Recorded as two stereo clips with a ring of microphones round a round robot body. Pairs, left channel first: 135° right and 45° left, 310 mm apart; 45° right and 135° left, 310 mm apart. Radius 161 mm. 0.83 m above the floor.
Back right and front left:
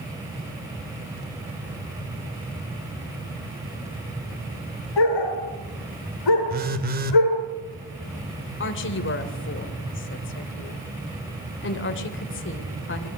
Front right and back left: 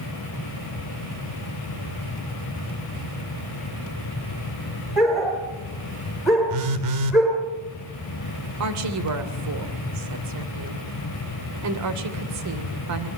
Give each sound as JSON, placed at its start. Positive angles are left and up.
{"t": 5.0, "sound": "a dog barking", "azimuth_deg": -135, "distance_m": 6.5}
{"t": 6.5, "sound": "a phone buzzing", "azimuth_deg": 110, "distance_m": 2.0}
{"t": 8.6, "sound": "a woman speaking", "azimuth_deg": 170, "distance_m": 3.0}